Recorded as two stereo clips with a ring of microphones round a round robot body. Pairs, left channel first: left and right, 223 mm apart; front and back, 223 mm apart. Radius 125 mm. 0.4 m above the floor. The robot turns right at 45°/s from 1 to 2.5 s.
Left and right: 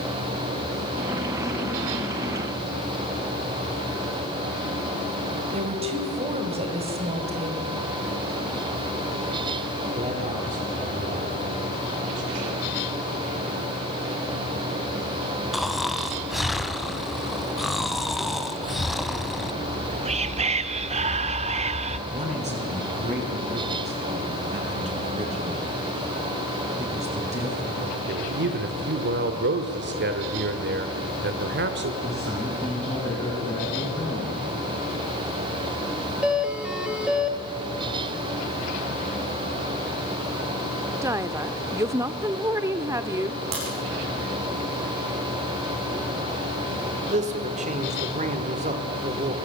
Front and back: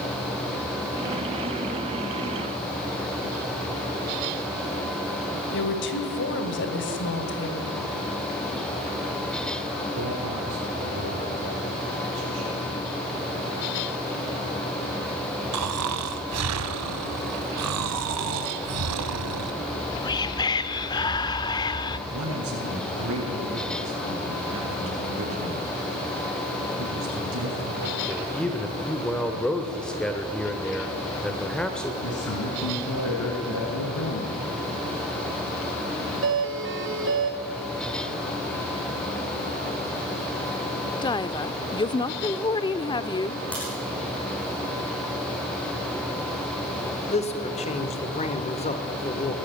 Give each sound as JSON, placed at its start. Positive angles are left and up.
{"t": 5.5, "sound": "a woman speaking", "azimuth_deg": -30, "distance_m": 2.5}
{"t": 9.9, "sound": "a man speaking", "azimuth_deg": -150, "distance_m": 8.5}
{"t": 15.5, "sound": "snoring", "azimuth_deg": 180, "distance_m": 1.4}
{"t": 19.6, "sound": "whispering", "azimuth_deg": -55, "distance_m": 1.0}
{"t": 22.1, "sound": "a man speaking", "azimuth_deg": -150, "distance_m": 6.5}
{"t": 28.1, "sound": "a man speaking", "azimuth_deg": -85, "distance_m": 1.3}
{"t": 32.0, "sound": "a man speaking", "azimuth_deg": 10, "distance_m": 5.0}
{"t": 36.2, "sound": "a doorbell", "azimuth_deg": -175, "distance_m": 2.5}
{"t": 41.0, "sound": "a woman speaking", "azimuth_deg": -35, "distance_m": 0.8}
{"t": 43.5, "sound": "a crack", "azimuth_deg": -85, "distance_m": 8.5}
{"t": 47.1, "sound": "a man speaking", "azimuth_deg": -45, "distance_m": 1.7}